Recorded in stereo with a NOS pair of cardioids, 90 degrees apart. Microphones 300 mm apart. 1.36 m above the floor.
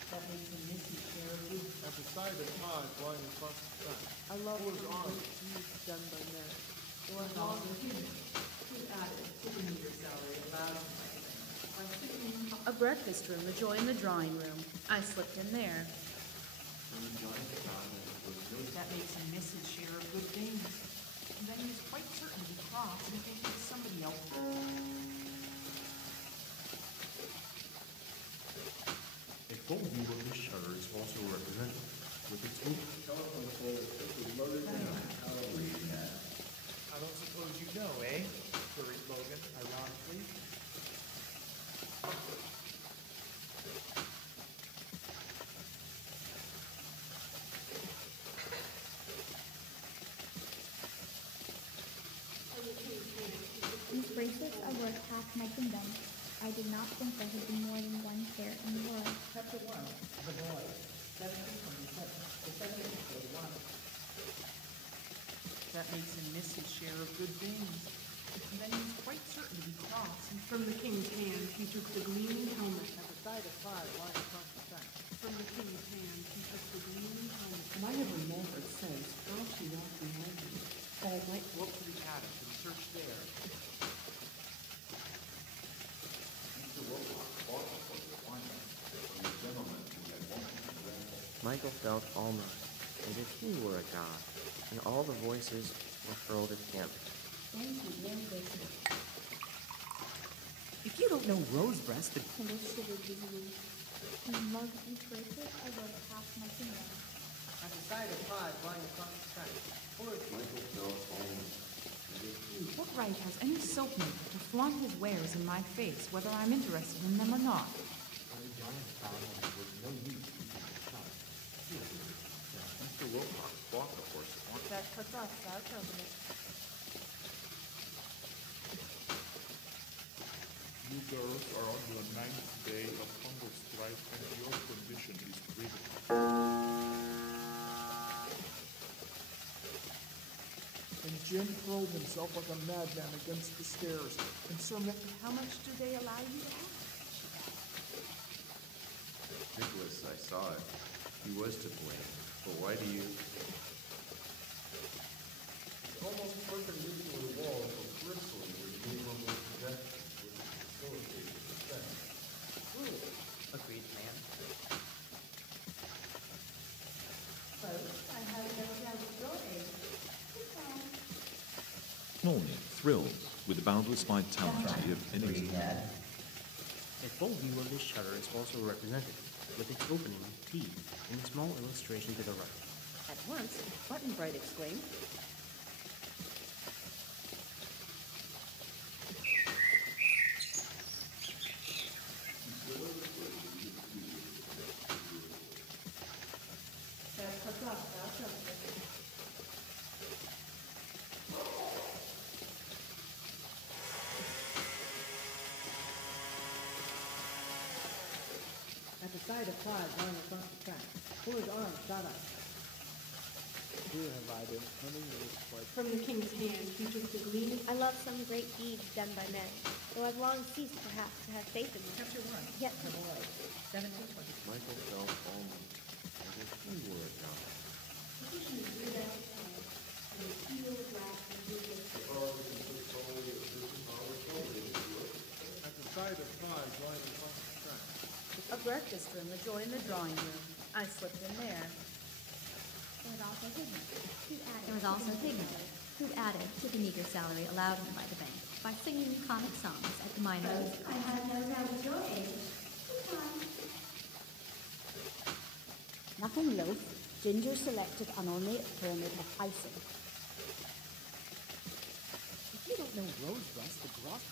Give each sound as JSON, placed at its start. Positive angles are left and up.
{"t": 0.1, "sound": "a woman speaking", "azimuth_deg": 20, "distance_m": 2.0}
{"t": 1.8, "sound": "a man speaking", "azimuth_deg": -20, "distance_m": 1.8}
{"t": 4.3, "sound": "a woman speaking", "azimuth_deg": 15, "distance_m": 0.7}
{"t": 7.2, "sound": "a woman speaking", "azimuth_deg": 50, "distance_m": 4.0}
{"t": 12.7, "sound": "a woman speaking", "azimuth_deg": -55, "distance_m": 1.0}
{"t": 16.9, "sound": "a man speaking", "azimuth_deg": 65, "distance_m": 2.5}
{"t": 18.7, "sound": "a woman speaking", "azimuth_deg": 70, "distance_m": 1.7}
{"t": 24.3, "sound": "a piano", "azimuth_deg": 55, "distance_m": 7.5}
{"t": 29.5, "sound": "a man speaking", "azimuth_deg": 65, "distance_m": 1.3}
{"t": 33.0, "sound": "a man speaking", "azimuth_deg": 50, "distance_m": 3.0}
{"t": 34.6, "sound": "a man speaking", "azimuth_deg": 60, "distance_m": 2.5}
{"t": 36.9, "sound": "a man speaking", "azimuth_deg": -30, "distance_m": 1.7}
{"t": 42.0, "sound": "a dropped coin", "azimuth_deg": -15, "distance_m": 2.5}
{"t": 48.4, "sound": "dishes clattering", "azimuth_deg": -35, "distance_m": 3.5}
{"t": 52.5, "sound": "a woman speaking", "azimuth_deg": -25, "distance_m": 3.5}
{"t": 53.9, "sound": "a woman speaking", "azimuth_deg": 30, "distance_m": 1.0}
{"t": 59.3, "sound": "a woman speaking", "azimuth_deg": -10, "distance_m": 4.0}
{"t": 65.7, "sound": "a woman speaking", "azimuth_deg": -40, "distance_m": 1.2}
{"t": 70.5, "sound": "a woman speaking", "azimuth_deg": -50, "distance_m": 1.9}
{"t": 73.0, "sound": "a man speaking", "azimuth_deg": 15, "distance_m": 1.1}
{"t": 75.2, "sound": "a woman speaking", "azimuth_deg": 55, "distance_m": 0.9}
{"t": 77.8, "sound": "a woman speaking", "azimuth_deg": -30, "distance_m": 1.9}
{"t": 81.5, "sound": "a man speaking", "azimuth_deg": 70, "distance_m": 1.3}
{"t": 86.5, "sound": "a man speaking", "azimuth_deg": 25, "distance_m": 6.0}
{"t": 91.4, "sound": "a man speaking", "azimuth_deg": -50, "distance_m": 0.6}
{"t": 97.5, "sound": "a woman speaking", "azimuth_deg": -10, "distance_m": 2.5}
{"t": 98.8, "sound": "a clink", "azimuth_deg": -65, "distance_m": 0.6}
{"t": 100.8, "sound": "a man speaking", "azimuth_deg": -55, "distance_m": 0.6}
{"t": 102.3, "sound": "a woman speaking", "azimuth_deg": -10, "distance_m": 1.5}
{"t": 104.8, "sound": "a woman speaking", "azimuth_deg": 0, "distance_m": 1.7}
{"t": 107.6, "sound": "a man speaking", "azimuth_deg": 0, "distance_m": 3.0}
{"t": 110.3, "sound": "a man speaking", "azimuth_deg": 0, "distance_m": 3.0}
{"t": 112.8, "sound": "a woman speaking", "azimuth_deg": -60, "distance_m": 1.0}
{"t": 118.3, "sound": "a man speaking", "azimuth_deg": -10, "distance_m": 4.0}
{"t": 122.8, "sound": "a man speaking", "azimuth_deg": 50, "distance_m": 1.1}
{"t": 124.7, "sound": "a woman speaking", "azimuth_deg": 5, "distance_m": 1.6}
{"t": 130.8, "sound": "a woman speaking", "azimuth_deg": 35, "distance_m": 1.3}
{"t": 136.1, "sound": "a piano", "azimuth_deg": 0, "distance_m": 2.5}
{"t": 141.0, "sound": "a woman speaking", "azimuth_deg": -10, "distance_m": 1.0}
{"t": 145.0, "sound": "a woman speaking", "azimuth_deg": -70, "distance_m": 0.8}
{"t": 149.6, "sound": "a man speaking", "azimuth_deg": -65, "distance_m": 1.3}
{"t": 155.8, "sound": "a man speaking", "azimuth_deg": -15, "distance_m": 5.5}
{"t": 162.7, "sound": "a man speaking", "azimuth_deg": 70, "distance_m": 1.3}
{"t": 167.6, "sound": "a woman speaking", "azimuth_deg": 15, "distance_m": 7.0}
{"t": 172.2, "sound": "a man speaking", "azimuth_deg": 55, "distance_m": 0.5}
{"t": 174.4, "sound": "a man speaking", "azimuth_deg": -10, "distance_m": 5.5}
{"t": 177.0, "sound": "a man speaking", "azimuth_deg": 50, "distance_m": 0.8}
{"t": 183.1, "sound": "a woman speaking", "azimuth_deg": 0, "distance_m": 1.1}
{"t": 189.2, "sound": "a bird", "azimuth_deg": -20, "distance_m": 1.1}
{"t": 192.4, "sound": "a man speaking", "azimuth_deg": 65, "distance_m": 8.0}
{"t": 197.2, "sound": "a woman speaking", "azimuth_deg": -5, "distance_m": 4.0}
{"t": 201.1, "sound": "a zipper", "azimuth_deg": 65, "distance_m": 7.0}
{"t": 203.6, "sound": "a blender", "azimuth_deg": 10, "distance_m": 6.0}
{"t": 209.0, "sound": "a man speaking", "azimuth_deg": 25, "distance_m": 1.1}
{"t": 213.9, "sound": "a man speaking", "azimuth_deg": 15, "distance_m": 0.5}
{"t": 215.8, "sound": "a woman speaking", "azimuth_deg": 20, "distance_m": 2.0}
{"t": 217.7, "sound": "a woman speaking", "azimuth_deg": 20, "distance_m": 0.7}
{"t": 222.0, "sound": "a woman speaking", "azimuth_deg": -35, "distance_m": 1.9}
{"t": 224.4, "sound": "a man speaking", "azimuth_deg": -35, "distance_m": 1.3}
{"t": 228.2, "sound": "a woman speaking", "azimuth_deg": 40, "distance_m": 6.5}
{"t": 231.9, "sound": "a man speaking", "azimuth_deg": 55, "distance_m": 5.0}
{"t": 235.6, "sound": "a man speaking", "azimuth_deg": 35, "distance_m": 1.1}
{"t": 238.5, "sound": "a woman speaking", "azimuth_deg": 10, "distance_m": 1.2}
{"t": 243.0, "sound": "a woman speaking", "azimuth_deg": -35, "distance_m": 0.9}
{"t": 244.7, "sound": "a woman speaking", "azimuth_deg": 55, "distance_m": 0.9}
{"t": 250.4, "sound": "a woman speaking", "azimuth_deg": 55, "distance_m": 7.5}
{"t": 256.2, "sound": "a woman speaking", "azimuth_deg": 15, "distance_m": 0.8}
{"t": 262.5, "sound": "a man speaking", "azimuth_deg": -20, "distance_m": 0.7}